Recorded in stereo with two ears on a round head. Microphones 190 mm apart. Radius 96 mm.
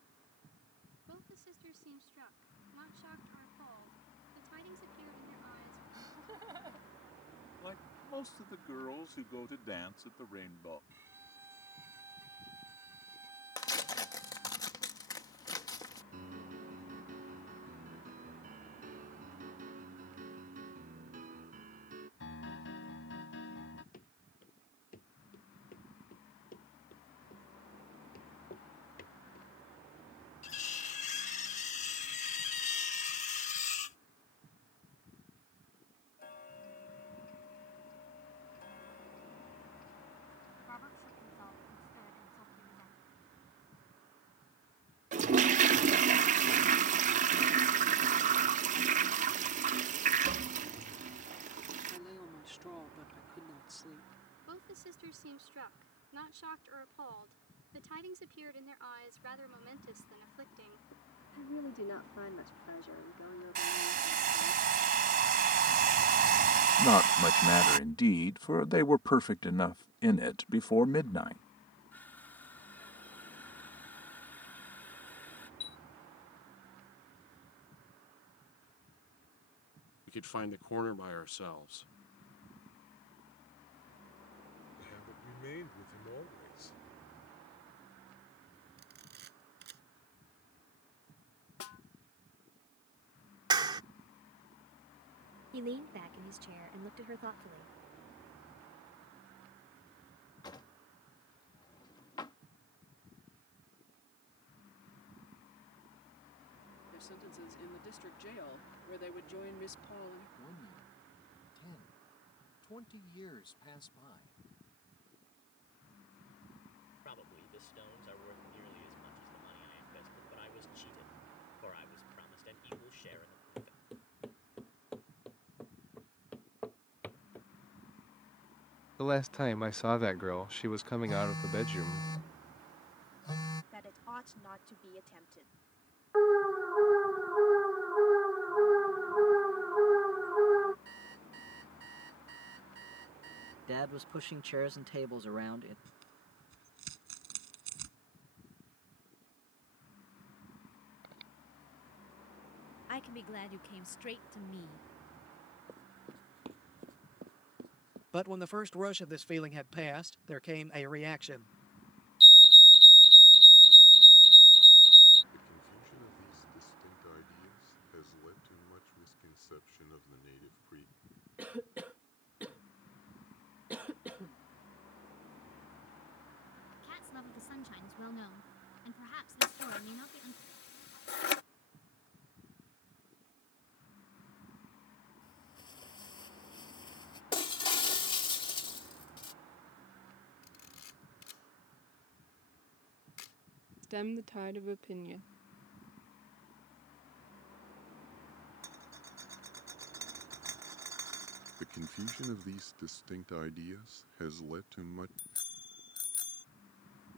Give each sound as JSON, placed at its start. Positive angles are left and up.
{"t": 1.1, "sound": "a woman speaking", "side_deg": -85}
{"t": 5.9, "sound": "laughter", "side_deg": -20}
{"t": 7.6, "sound": "a man speaking", "side_deg": 20}
{"t": 10.9, "sound": "a violin", "side_deg": -10}
{"t": 13.6, "sound": "tearing paper", "side_deg": 20}
{"t": 16.1, "sound": "a piano", "side_deg": -40}
{"t": 22.2, "sound": "a piano", "side_deg": 65}
{"t": 23.9, "sound": "running footsteps", "side_deg": 40}
{"t": 30.4, "sound": "cutlery clinking", "side_deg": 35}
{"t": 36.2, "sound": "ticking", "side_deg": 45}
{"t": 40.7, "sound": "a woman speaking", "side_deg": 15}
{"t": 45.1, "sound": "a toilet flushing", "side_deg": -35}
{"t": 51.9, "sound": "a woman speaking", "side_deg": 0}
{"t": 54.5, "sound": "a woman speaking", "side_deg": -65}
{"t": 60.9, "sound": "a woman speaking", "side_deg": 90}
{"t": 63.5, "sound": "a hair dryer", "side_deg": -45}
{"t": 66.8, "sound": "a man speaking", "side_deg": 20}
{"t": 71.9, "sound": "crushing", "side_deg": 10}
{"t": 75.6, "sound": "a chime", "side_deg": 30}
{"t": 80.1, "sound": "a man speaking", "side_deg": 75}
{"t": 84.8, "sound": "a man speaking", "side_deg": 50}
{"t": 88.8, "sound": "a camera shutter", "side_deg": -55}
{"t": 91.6, "sound": "a snare drum", "side_deg": 75}
{"t": 93.5, "sound": "a clap", "side_deg": -20}
{"t": 95.5, "sound": "a woman speaking", "side_deg": -50}
{"t": 100.4, "sound": "a drawer", "side_deg": 20}
{"t": 106.9, "sound": "a woman speaking", "side_deg": 45}
{"t": 110.4, "sound": "a man speaking", "side_deg": 20}
{"t": 117.0, "sound": "a man speaking", "side_deg": 40}
{"t": 122.7, "sound": "running footsteps", "side_deg": -5}
{"t": 129.0, "sound": "a man speaking", "side_deg": 5}
{"t": 131.1, "sound": "a phone buzzing", "side_deg": 20}
{"t": 133.7, "sound": "a woman speaking", "side_deg": 5}
{"t": 136.1, "sound": "an alarm", "side_deg": 0}
{"t": 140.8, "sound": "an alarm clock", "side_deg": -60}
{"t": 143.7, "sound": "a man speaking", "side_deg": -65}
{"t": 145.8, "sound": "tearing paper", "side_deg": -70}
{"t": 151.0, "sound": "breathing", "side_deg": -60}
{"t": 152.9, "sound": "a woman speaking", "side_deg": 40}
{"t": 155.7, "sound": "running footsteps", "side_deg": -10}
{"t": 158.1, "sound": "a man speaking", "side_deg": -5}
{"t": 162.2, "sound": "a fire alarm", "side_deg": 0}
{"t": 165.3, "sound": "a man speaking", "side_deg": 85}
{"t": 171.4, "sound": "a cough", "side_deg": -10}
{"t": 176.8, "sound": "a woman speaking", "side_deg": 65}
{"t": 179.4, "sound": "scissors", "side_deg": 50}
{"t": 185.2, "sound": "crumpling", "side_deg": 20}
{"t": 187.3, "sound": "breaking glass", "side_deg": 25}
{"t": 190.4, "sound": "a camera shutter", "side_deg": 70}
{"t": 193.8, "sound": "a woman speaking", "side_deg": -30}
{"t": 198.6, "sound": "a rattle", "side_deg": -15}
{"t": 201.6, "sound": "a man speaking", "side_deg": -50}
{"t": 205.2, "sound": "a bicycle bell", "side_deg": 20}